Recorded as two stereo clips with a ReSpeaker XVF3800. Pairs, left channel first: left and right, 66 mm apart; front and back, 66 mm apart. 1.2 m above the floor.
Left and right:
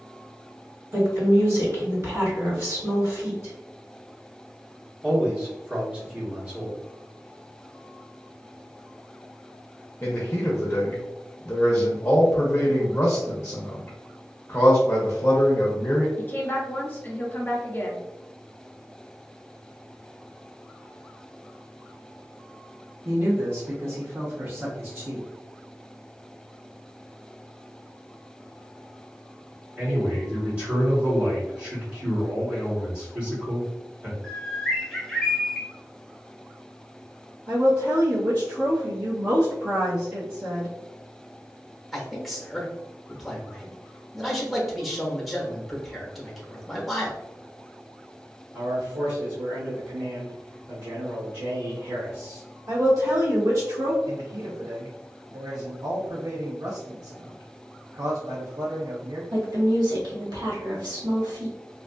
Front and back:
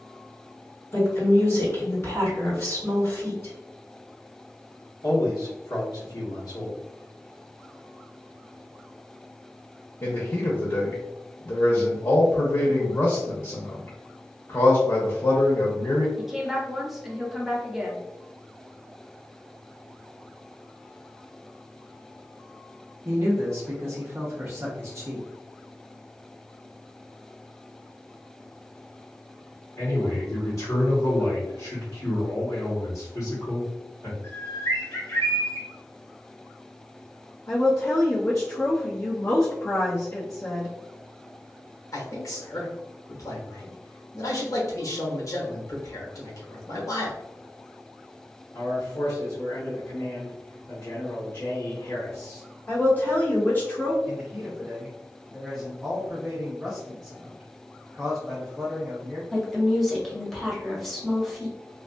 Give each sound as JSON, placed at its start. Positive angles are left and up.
{"t": 0.9, "sound": "a woman speaking", "azimuth_deg": -45, "distance_m": 1.9}
{"t": 5.0, "sound": "a man speaking", "azimuth_deg": -15, "distance_m": 1.1}
{"t": 10.0, "sound": "a man speaking", "azimuth_deg": 25, "distance_m": 0.6}
{"t": 16.2, "sound": "a woman speaking", "azimuth_deg": 100, "distance_m": 0.6}
{"t": 23.1, "sound": "a man speaking", "azimuth_deg": -135, "distance_m": 0.5}
{"t": 29.8, "sound": "a man speaking", "azimuth_deg": -30, "distance_m": 1.2}
{"t": 34.2, "sound": "a bird", "azimuth_deg": 5, "distance_m": 0.7}
{"t": 37.5, "sound": "a woman speaking", "azimuth_deg": -40, "distance_m": 0.9}
{"t": 41.9, "sound": "a man speaking", "azimuth_deg": 0, "distance_m": 1.0}
{"t": 48.5, "sound": "a man speaking", "azimuth_deg": -50, "distance_m": 1.1}
{"t": 52.7, "sound": "a woman speaking", "azimuth_deg": -60, "distance_m": 1.5}
{"t": 54.1, "sound": "a man speaking", "azimuth_deg": -90, "distance_m": 0.8}
{"t": 59.3, "sound": "a woman speaking", "azimuth_deg": -90, "distance_m": 1.1}